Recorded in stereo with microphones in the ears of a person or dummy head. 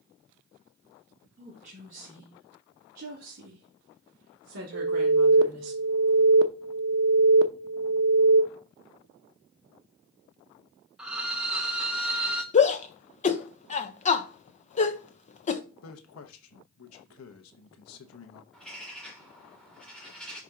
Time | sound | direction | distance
1.4 | a woman speaking | 40° right (ahead or behind) | 2.5 m
4.7 | an alarm | 65° right (ahead or behind) | 0.6 m
11.0 | a violin | 10° right (ahead or behind) | 0.7 m
12.5 | a shout | 35° left (ahead or behind) | 0.8 m
15.8 | a man speaking | 75° left (ahead or behind) | 0.8 m
18.5 | a bird | centre (ahead or behind) | 1.3 m